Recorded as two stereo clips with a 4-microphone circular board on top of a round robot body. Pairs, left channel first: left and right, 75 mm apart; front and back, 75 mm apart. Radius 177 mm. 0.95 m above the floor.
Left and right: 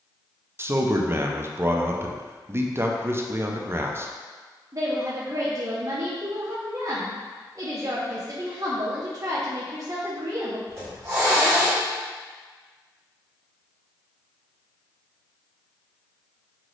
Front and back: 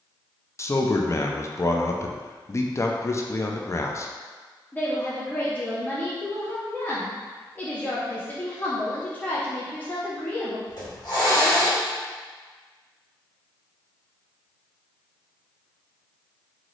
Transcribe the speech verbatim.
Sobered Man was brought up and leaped out briskly on the grass. They will have a great deal of money if you will have none. It is your place to be humble and to try to make yourself agreeable.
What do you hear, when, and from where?
0.6 s a man speaking: 40° right, 0.5 m
4.7 s a woman speaking: 65° right, 0.7 m
10.7 s a hiss: 35° right, 1.3 m